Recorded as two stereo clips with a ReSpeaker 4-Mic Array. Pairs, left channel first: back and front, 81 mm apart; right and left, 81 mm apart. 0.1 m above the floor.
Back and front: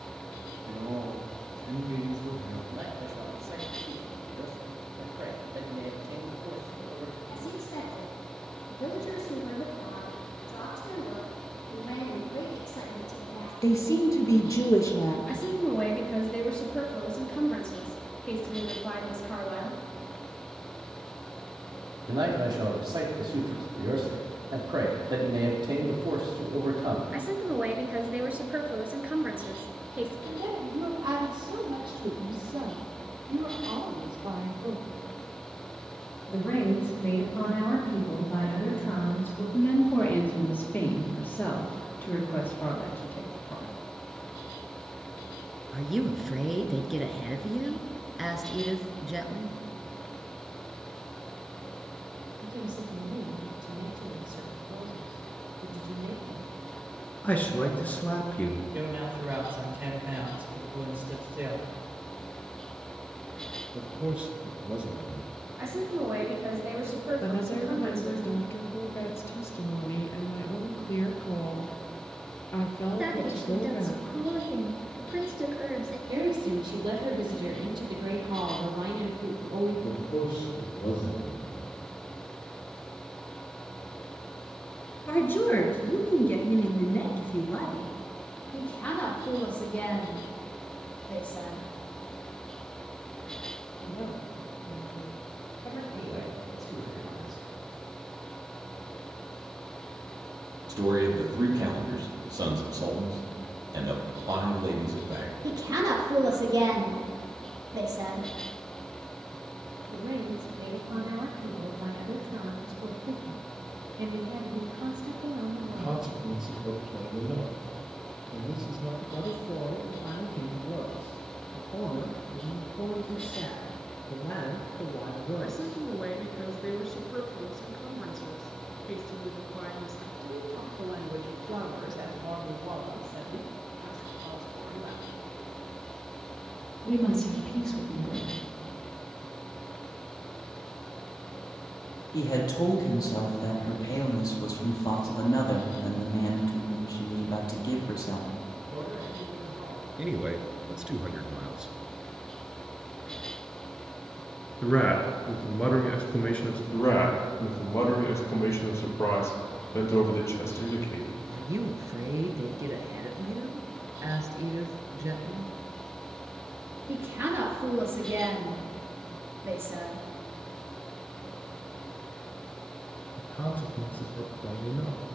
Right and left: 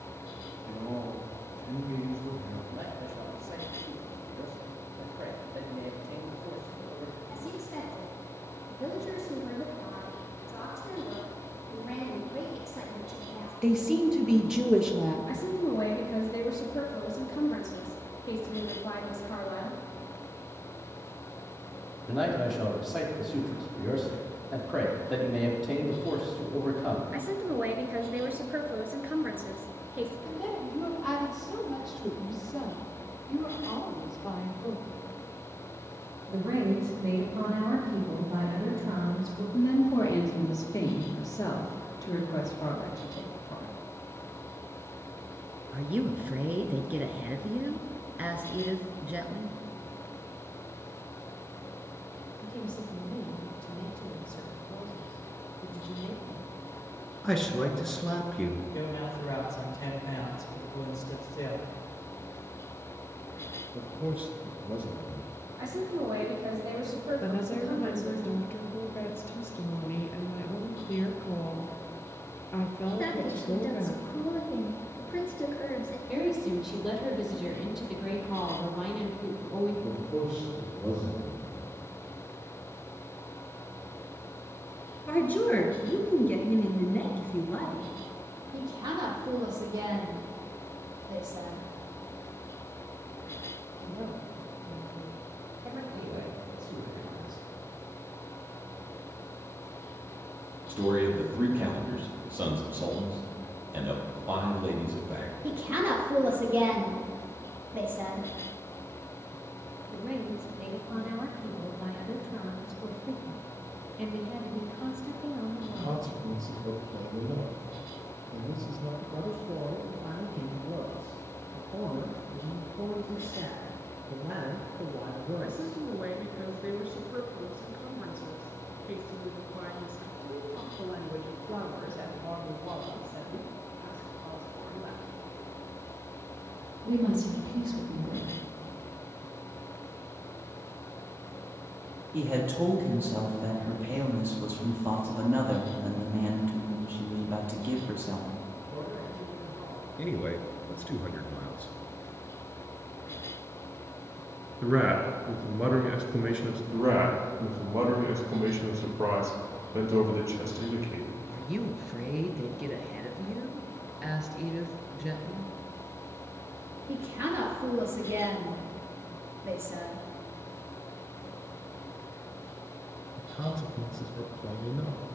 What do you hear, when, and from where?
0.7 s a man speaking: 10° left, 3 m; by 2.6 s 35° left, 5.5 m
2.7 s a man speaking: 45° left, 3 m
7.3 s a woman speaking: 175° left, 3 m
13.6 s a woman speaking: 165° left, 2 m
15.3 s a woman speaking: 105° right, 2.5 m
22.1 s a man speaking: 5° left, 4 m
27.1 s a woman speaking: 55° left, 1.4 m
30.2 s a woman speaking: 5° left, 4 m
36.3 s a woman speaking: 120° left, 3.5 m
39.5 s a woman speaking: 120° right, 2.5 m
45.7 s a woman speaking: 85° left, 1.1 m
52.4 s a woman speaking: 20° right, 5 m
57.2 s a man speaking: 165° right, 1.5 m
58.7 s a man speaking: 65° right, 3.5 m
63.7 s a man speaking: 55° left, 1.6 m
65.6 s a woman speaking: 60° left, 4.5 m
67.2 s a woman speaking: 140° right, 1.7 m
73.0 s a woman speaking: 65° right, 1.5 m
76.1 s a woman speaking: 5° left, 4.5 m
79.8 s a man speaking: 170° left, 4.5 m
85.1 s a woman speaking: 140° right, 1.6 m
88.5 s a woman speaking: 110° left, 3.5 m
93.8 s a woman speaking: 140° left, 3 m
95.9 s a man speaking: 90° left, 5 m
100.7 s a man speaking: 30° left, 3 m
105.4 s a woman speaking: 30° left, 2.5 m
109.9 s a woman speaking: 10° left, 3 m
115.6 s a man speaking: 80° left, 2 m
119.0 s a man speaking: 135° left, 1.9 m
125.4 s a woman speaking: 100° left, 1.3 m
130.2 s a woman speaking: 30° left, 3 m
136.8 s a woman speaking: 100° left, 3 m
142.1 s a man speaking: 150° left, 3.5 m
148.5 s a man speaking: 50° left, 5 m
150.0 s a man speaking: 65° right, 1.1 m
154.6 s a man speaking: 140° left, 1.3 m
156.7 s a man speaking: 130° left, 2.5 m
161.3 s a woman speaking: 5° left, 1.6 m
166.9 s a woman speaking: 50° left, 2.5 m
173.2 s a man speaking: 160° right, 1.1 m